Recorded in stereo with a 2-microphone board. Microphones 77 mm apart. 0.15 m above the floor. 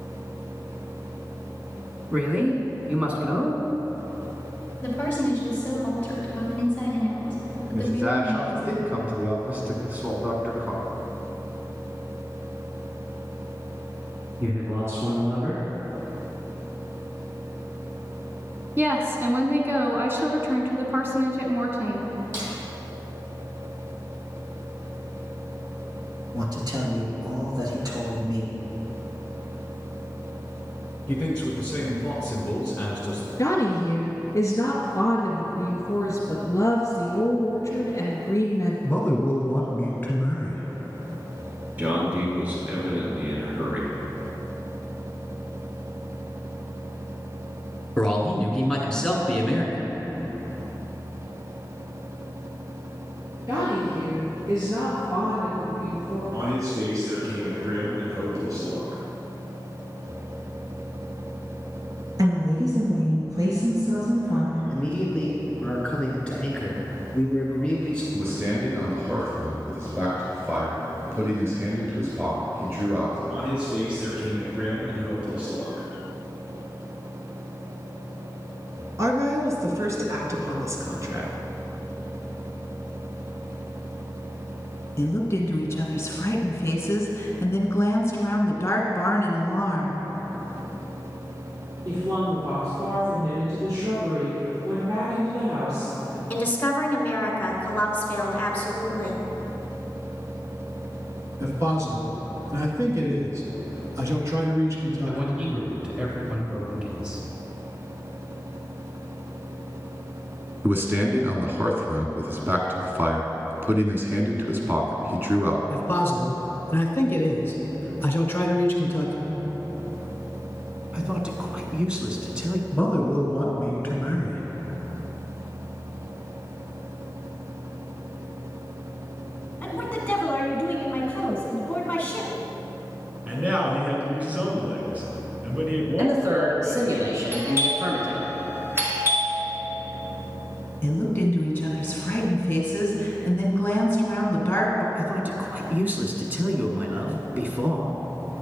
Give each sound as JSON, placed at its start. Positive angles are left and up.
{"t": 2.1, "sound": "a man speaking", "side_deg": -20, "distance_m": 1.3}
{"t": 4.8, "sound": "a woman speaking", "side_deg": 15, "distance_m": 2.5}
{"t": 7.7, "sound": "a man speaking", "side_deg": -20, "distance_m": 1.7}
{"t": 14.4, "sound": "a man speaking", "side_deg": -35, "distance_m": 1.7}
{"t": 18.8, "sound": "a woman speaking", "side_deg": -30, "distance_m": 1.2}
{"t": 22.3, "sound": "a snare drum", "side_deg": -30, "distance_m": 3.0}
{"t": 26.3, "sound": "a man speaking", "side_deg": -60, "distance_m": 2.5}
{"t": 31.1, "sound": "a man speaking", "side_deg": 15, "distance_m": 1.6}
{"t": 33.4, "sound": "a woman speaking", "side_deg": 45, "distance_m": 1.9}
{"t": 38.8, "sound": "a man speaking", "side_deg": 25, "distance_m": 1.8}
{"t": 41.8, "sound": "a man speaking", "side_deg": -25, "distance_m": 3.0}
{"t": 48.0, "sound": "a man speaking", "side_deg": 10, "distance_m": 1.7}
{"t": 53.5, "sound": "a woman speaking", "side_deg": -45, "distance_m": 3.0}
{"t": 56.3, "sound": "a man speaking", "side_deg": -45, "distance_m": 2.0}
{"t": 62.2, "sound": "a woman speaking", "side_deg": -55, "distance_m": 2.5}
{"t": 64.7, "sound": "a man speaking", "side_deg": 15, "distance_m": 1.5}
{"t": 68.1, "sound": "a man speaking", "side_deg": -35, "distance_m": 2.5}
{"t": 73.3, "sound": "a man speaking", "side_deg": -15, "distance_m": 1.9}
{"t": 79.0, "sound": "a woman speaking", "side_deg": -40, "distance_m": 1.8}
{"t": 85.0, "sound": "a woman speaking", "side_deg": 35, "distance_m": 1.5}
{"t": 91.8, "sound": "a woman speaking", "side_deg": -50, "distance_m": 3.0}
{"t": 96.3, "sound": "a woman speaking", "side_deg": 20, "distance_m": 1.5}
{"t": 101.4, "sound": "a man speaking", "side_deg": -40, "distance_m": 1.6}
{"t": 105.0, "sound": "a man speaking", "side_deg": -15, "distance_m": 3.5}
{"t": 110.6, "sound": "a man speaking", "side_deg": -30, "distance_m": 1.2}
{"t": 115.7, "sound": "a man speaking", "side_deg": 30, "distance_m": 1.2}
{"t": 120.9, "sound": "a man speaking", "side_deg": -15, "distance_m": 1.2}
{"t": 122.7, "sound": "a man speaking", "side_deg": 20, "distance_m": 2.0}
{"t": 129.6, "sound": "a woman speaking", "side_deg": 20, "distance_m": 1.5}
{"t": 133.3, "sound": "a man speaking", "side_deg": -20, "distance_m": 2.0}
{"t": 136.0, "sound": "a man speaking", "side_deg": -40, "distance_m": 1.7}
{"t": 137.3, "sound": "a doorbell", "side_deg": -35, "distance_m": 2.5}
{"t": 140.8, "sound": "a woman speaking", "side_deg": 25, "distance_m": 1.8}
{"t": 144.9, "sound": "a man speaking", "side_deg": -25, "distance_m": 1.1}